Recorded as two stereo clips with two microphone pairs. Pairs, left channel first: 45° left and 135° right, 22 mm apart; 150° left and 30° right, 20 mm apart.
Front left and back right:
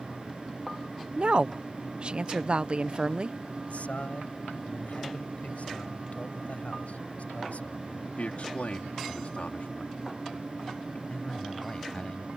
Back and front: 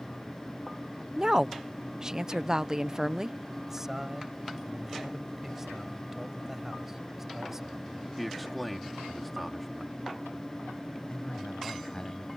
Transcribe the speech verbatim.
No, she answered loudly and firmly. Inside, the head of the pigsty told that the house was also. He explained with astonishment.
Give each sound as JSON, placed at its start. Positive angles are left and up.
{"t": 1.2, "sound": "a woman speaking", "azimuth_deg": -90}
{"t": 3.7, "sound": "a man speaking", "azimuth_deg": 40}
{"t": 8.2, "sound": "a man speaking", "azimuth_deg": 65}
{"t": 11.1, "sound": "a man speaking", "azimuth_deg": 95}